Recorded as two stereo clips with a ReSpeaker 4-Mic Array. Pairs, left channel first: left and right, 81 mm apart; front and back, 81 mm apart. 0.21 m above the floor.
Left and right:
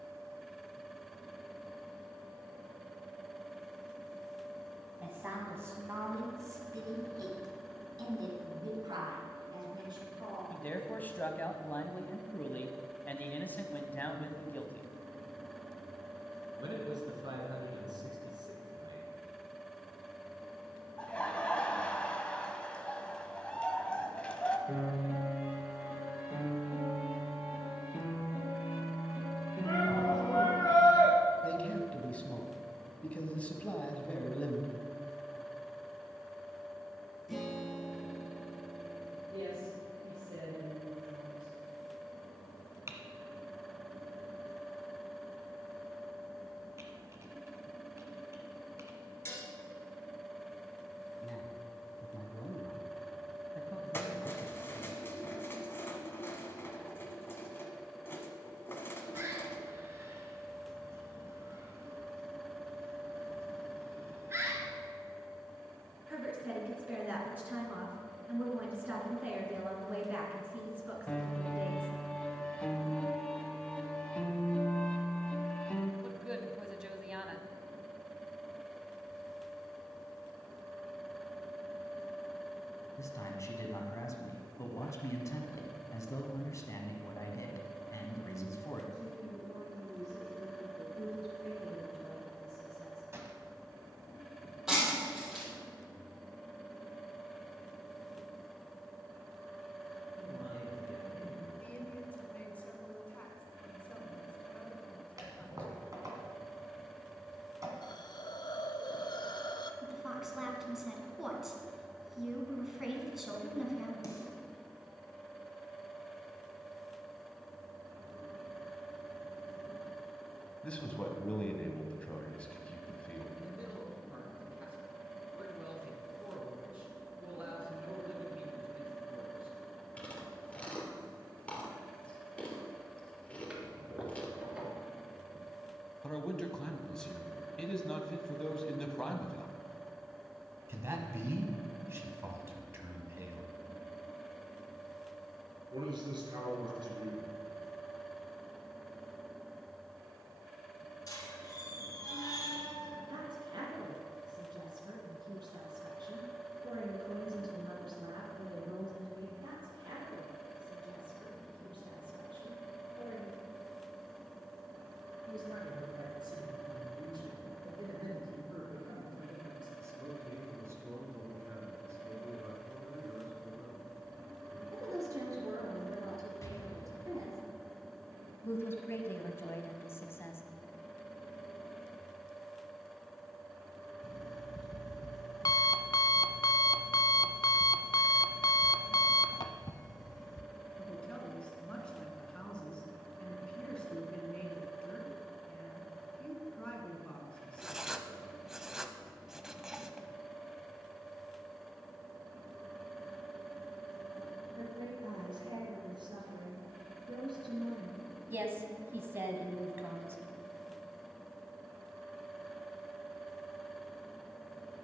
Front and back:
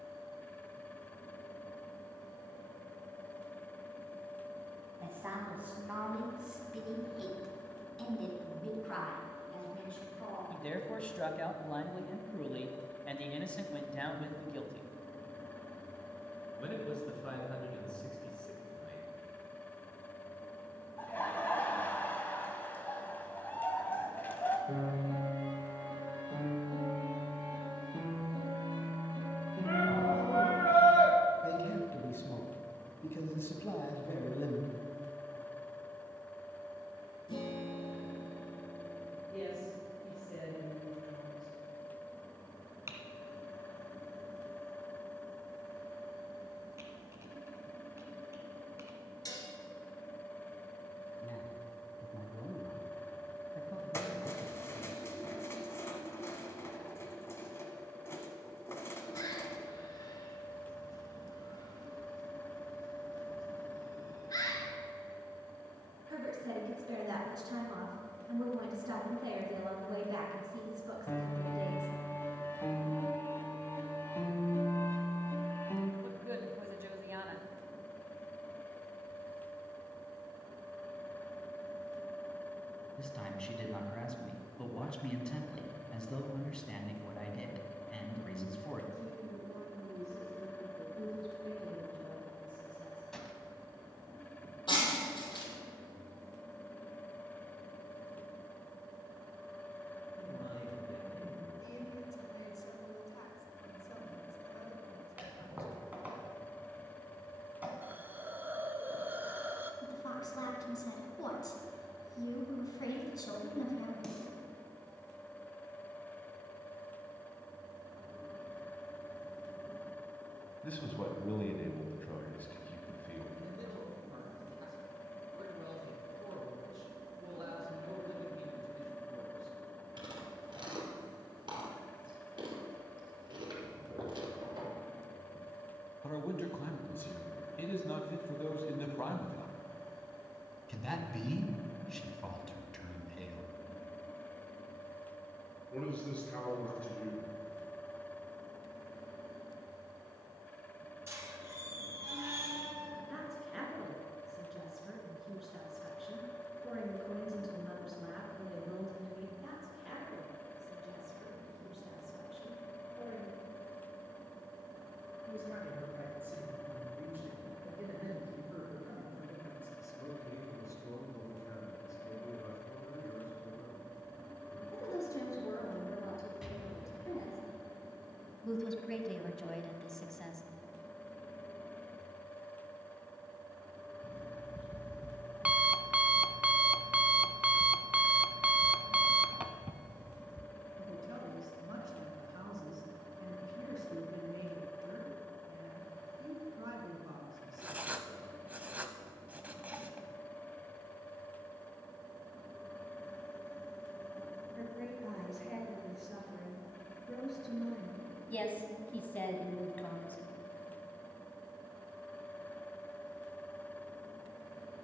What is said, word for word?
The sound of snarling, spitting feet ended in mute cry, as when she called. He therefore struck out blindly and cruelly, and the innocent went down with the guilty. When it was the five hundred sixty-sixth night, they have to be small, because the supply is very limited. Yes, he said in a moved voice. Now, with my growing life, I felt very happy. Herbert said he could spare that much time off, and we're going to stop in Fairdale on the way back and see his books a couple of days. Look good before the Josiana. This time she did not grasp me, but watched me intently, as though understanding what I did, and the reasons for it. Taking the one who resisted people proved greatly enjoyable and successful. Meanwhile, you forget me. The Indians have made several attacks upon settlements at other points in the frontier. The fox laughed and said, "What? You were afraid of children of him?" This was what really enabled the Trojans to keep the field. In the middle of a park near the castle, where dwells a poor witch who allows no living human to enter the doors. But our winter climate, monsieur, it is not fit for those in the prime of health. Can that be? She faltered, turning pale. What is this tower to you? That's echoing, said Jasper in huge satisfaction, pouring the coins into Mother's lap where they rolled into me. That's echoing, said Jasper in huge satisfaction, pouring the... He was hardly heard by Persimmon when he reached it, but in a minute he heard her coming from the premises. Okay, from the storeroom over cabinets, maybe about four hundred yards from the room. Where those stairs were or were about to lead over to Fez. Ruth was greatly overjoyed at this success. The hotel looks much like the houses and appears to have been made of dirt and a few driveway boxes. Her great eyes, haggard with suffering, rose to mine. Yes, he said in moved tones.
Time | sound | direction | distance
5.0 | a woman speaking | 145° right | 1.7 m
10.5 | a man speaking | 60° left | 1.1 m
16.6 | a man speaking | 75° right | 2.5 m
21.0 | laughter | 35° left | 1.2 m
24.7 | a piano | 150° right | 3 m
29.6 | a shout | 50° left | 1.9 m
31.4 | a man speaking | 30° left | 1.4 m
37.3 | a guitar | straight ahead | 1.7 m
39.3 | a woman speaking | 85° right | 4 m
42.9 | typing on a keyboard | 135° right | 1.4 m
49.2 | dishes clattering | 35° left | 2 m
51.1 | a man speaking | 15° left | 1.2 m
53.9 | keys jangling | 45° left | 1.3 m
59.1 | a bird | 35° right | 1.6 m
66.1 | a woman speaking | 155° right | 2.5 m
71.1 | a piano | 25° left | 1.1 m
76.0 | a woman speaking | 160° right | 1.1 m
83.0 | a man speaking | 75° left | 1.6 m
88.9 | a woman speaking | 130° right | 4 m
90.9 | a woman speaking | 150° right | 2.5 m
93.1 | a gunshot | 75° right | 1.6 m
94.7 | breaking glass | 5° right | 4 m
100.2 | a man speaking | 20° right | 4 m
101.6 | a woman speaking | 25° left | 2 m
105.2 | a toilet flushing | 115° right | 2 m
107.8 | a hiss | 115° left | 0.7 m
109.8 | a woman speaking | 5° right | 2.5 m
114.0 | a snare drum | 85° left | 1.9 m
120.6 | a man speaking | 40° left | 1.5 m
123.3 | a man speaking | 155° right | 2.5 m
130.0 | chewing | 165° left | 3 m
133.5 | a toilet flushing | 165° right | 3.5 m
136.0 | a man speaking | 20° left | 1.0 m
140.7 | a man speaking | 80° right | 1.5 m
145.7 | a man speaking | 75° right | 3 m
151.1 | a squeak | 130° left | 2.0 m
153.1 | a woman speaking | 95° right | 2 m
159.4 | a woman speaking | 95° right | 5 m
165.3 | a man speaking | 115° right | 3.5 m
169.8 | a man speaking | 40° right | 2.5 m
174.7 | a woman speaking | 45° right | 3 m
176.4 | an explosion | 100° left | 1.1 m
178.4 | a woman speaking | 80° left | 1.1 m
184.0 | an alarm clock | 110° left | 0.7 m
190.8 | a woman speaking | 165° left | 2.5 m
197.6 | writing | 160° right | 0.7 m
204.6 | a woman speaking | 90° right | 3 m
208.3 | a woman speaking | 50° right | 1.4 m